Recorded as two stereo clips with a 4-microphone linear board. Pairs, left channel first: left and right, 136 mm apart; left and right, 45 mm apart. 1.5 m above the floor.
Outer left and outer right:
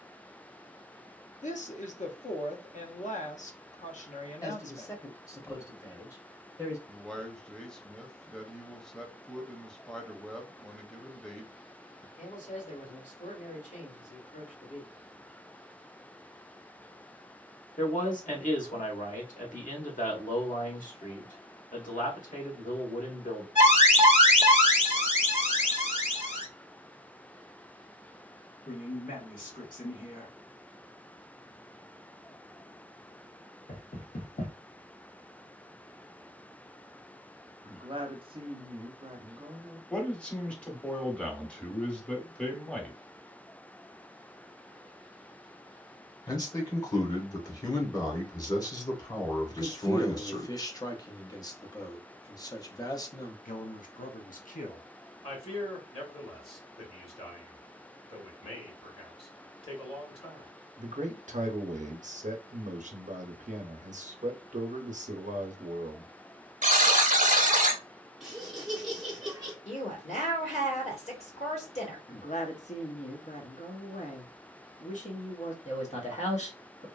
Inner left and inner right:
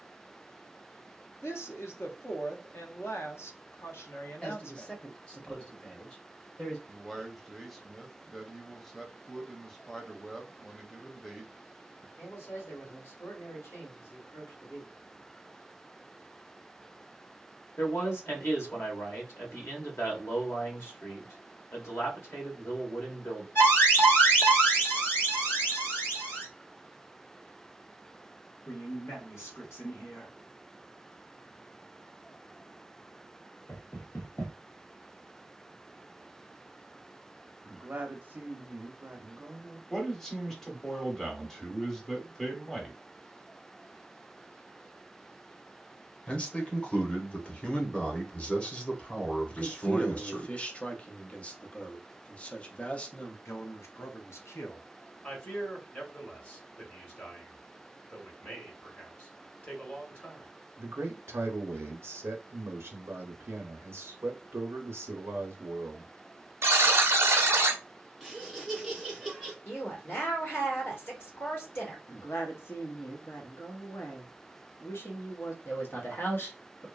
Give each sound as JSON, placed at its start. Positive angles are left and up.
{"t": 1.4, "sound": "a woman speaking", "side_deg": 65, "distance_m": 0.6}
{"t": 4.4, "sound": "a man speaking", "side_deg": 25, "distance_m": 0.8}
{"t": 6.9, "sound": "a man speaking", "side_deg": 5, "distance_m": 0.6}
{"t": 12.2, "sound": "a man speaking", "side_deg": 70, "distance_m": 1.6}
{"t": 17.8, "sound": "a man speaking", "side_deg": 75, "distance_m": 1.3}
{"t": 23.6, "sound": "an alarm", "side_deg": 60, "distance_m": 1.6}
{"t": 28.6, "sound": "a man speaking", "side_deg": 80, "distance_m": 1.7}
{"t": 33.7, "sound": "knocking", "side_deg": 75, "distance_m": 0.9}
{"t": 37.6, "sound": "a woman speaking", "side_deg": -40, "distance_m": 0.7}
{"t": 39.9, "sound": "a man speaking", "side_deg": 10, "distance_m": 1.0}
{"t": 46.3, "sound": "a man speaking", "side_deg": 30, "distance_m": 0.9}
{"t": 49.5, "sound": "a man speaking", "side_deg": 25, "distance_m": 0.6}
{"t": 53.5, "sound": "a man speaking", "side_deg": 80, "distance_m": 0.6}
{"t": 55.2, "sound": "a man speaking", "side_deg": 45, "distance_m": 1.4}
{"t": 60.8, "sound": "a man speaking", "side_deg": -65, "distance_m": 0.6}
{"t": 66.6, "sound": "a buzzer", "side_deg": -75, "distance_m": 0.7}
{"t": 68.2, "sound": "laughter", "side_deg": 0, "distance_m": 0.6}
{"t": 69.7, "sound": "a woman speaking", "side_deg": 55, "distance_m": 1.6}
{"t": 72.1, "sound": "a woman speaking", "side_deg": 65, "distance_m": 0.8}
{"t": 75.7, "sound": "a man speaking", "side_deg": 60, "distance_m": 1.0}